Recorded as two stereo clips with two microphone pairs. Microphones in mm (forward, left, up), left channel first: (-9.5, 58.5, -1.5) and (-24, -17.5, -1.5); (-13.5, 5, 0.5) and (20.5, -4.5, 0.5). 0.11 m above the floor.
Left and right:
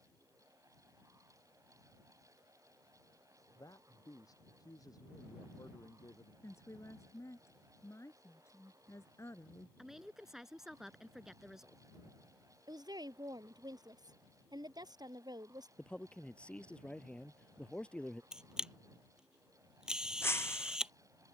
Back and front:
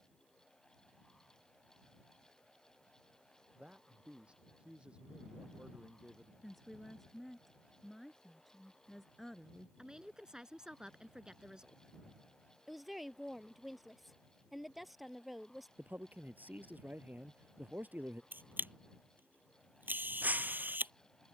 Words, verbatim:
That beast accuses me of murdering David. Since we last met, my fortune has utterly... A man who can size himself up and forget the result. It was very warm and windless, and the dust on the road was... The publican had seized his right hand, the horse dealer had...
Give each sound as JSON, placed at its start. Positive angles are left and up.
{"t": 3.5, "sound": "a man speaking", "azimuth_deg": 45}
{"t": 6.4, "sound": "a woman speaking", "azimuth_deg": 75}
{"t": 9.8, "sound": "a woman speaking", "azimuth_deg": -25}
{"t": 12.7, "sound": "a woman speaking", "azimuth_deg": -105}
{"t": 15.8, "sound": "a man speaking", "azimuth_deg": 5}
{"t": 18.3, "sound": "a camera shutter", "azimuth_deg": -20}
{"t": 20.2, "sound": "breaking glass", "azimuth_deg": 25}